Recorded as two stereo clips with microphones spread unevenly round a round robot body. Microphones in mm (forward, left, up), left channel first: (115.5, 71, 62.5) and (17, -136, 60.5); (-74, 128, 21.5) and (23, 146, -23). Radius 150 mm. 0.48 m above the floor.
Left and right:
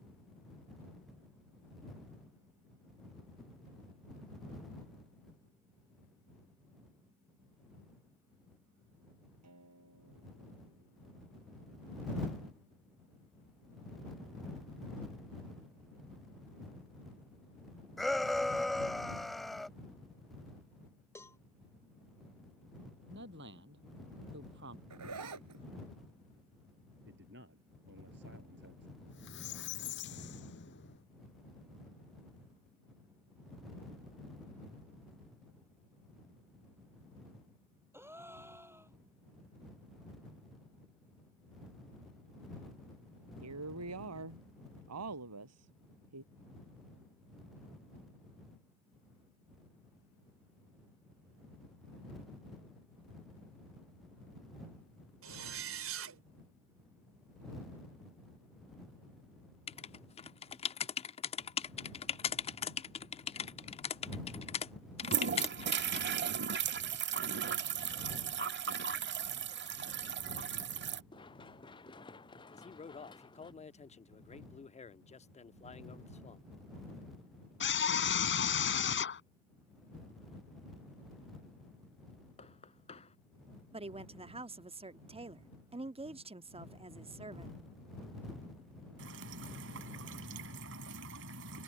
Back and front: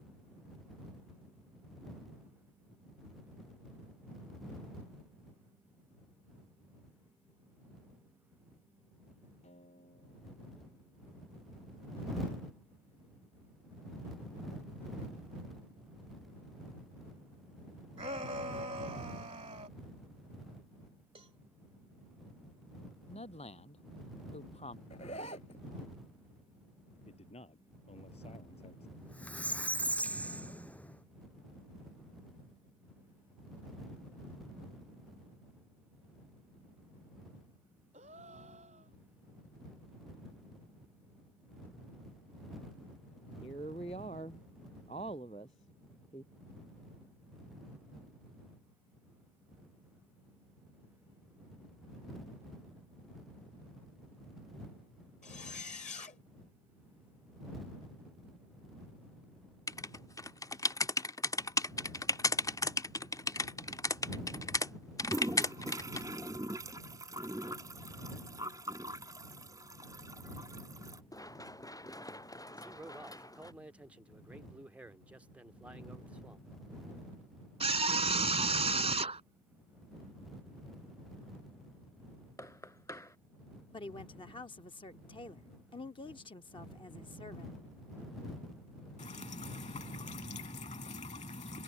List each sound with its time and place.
9.4 s a guitar: 140° right
18.0 s a shout: 25° right
21.1 s a cowbell: 15° right
23.1 s a man speaking: 165° right
24.9 s a zipper: 130° right
27.1 s a man speaking: 165° right
29.0 s a squeak: 115° left
37.9 s a gasp: 35° right
43.4 s a woman speaking: 110° right
55.2 s a zipper: 125° right
59.7 s writing: 115° left
65.0 s a toilet flushing: 75° right
71.1 s running footsteps: 140° left
72.5 s a man speaking: 20° left
77.6 s a scream: 30° left
82.4 s knocking: 135° left
83.7 s a woman speaking: 135° right
89.0 s dripping: 160° right